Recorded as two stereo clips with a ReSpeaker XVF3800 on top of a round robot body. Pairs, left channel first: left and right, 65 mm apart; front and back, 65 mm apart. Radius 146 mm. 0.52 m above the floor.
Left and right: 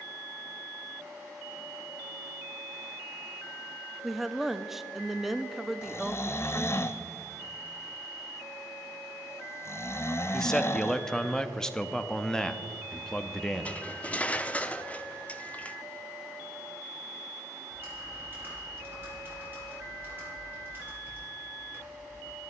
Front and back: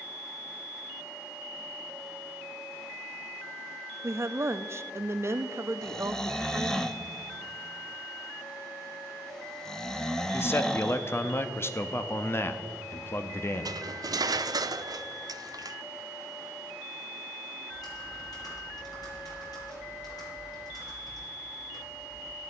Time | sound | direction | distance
4.0 | a woman speaking | 170° right | 0.8 m
5.8 | snoring | 75° left | 0.7 m
10.3 | a man speaking | 15° left | 1.0 m
13.7 | cutlery clinking | 160° left | 0.6 m
17.7 | typing on a keyboard | 30° right | 4 m